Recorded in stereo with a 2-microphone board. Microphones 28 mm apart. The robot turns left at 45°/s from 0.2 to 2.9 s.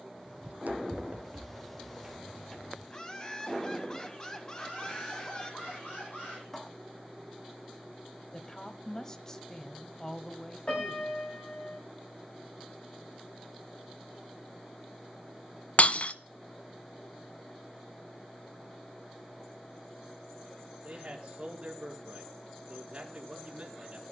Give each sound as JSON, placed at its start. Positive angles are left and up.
{"t": 0.4, "sound": "running footsteps", "side_deg": -65, "distance_m": 0.5}
{"t": 2.9, "sound": "laughter", "side_deg": 30, "distance_m": 1.3}
{"t": 4.5, "sound": "laughter", "side_deg": 65, "distance_m": 8.0}
{"t": 6.5, "sound": "a cupboard door", "side_deg": 10, "distance_m": 0.6}
{"t": 8.3, "sound": "a woman speaking", "side_deg": 20, "distance_m": 1.1}
{"t": 10.7, "sound": "a piano", "side_deg": 40, "distance_m": 5.5}
{"t": 15.8, "sound": "breaking glass", "side_deg": 55, "distance_m": 0.5}
{"t": 20.8, "sound": "a man speaking", "side_deg": -40, "distance_m": 3.5}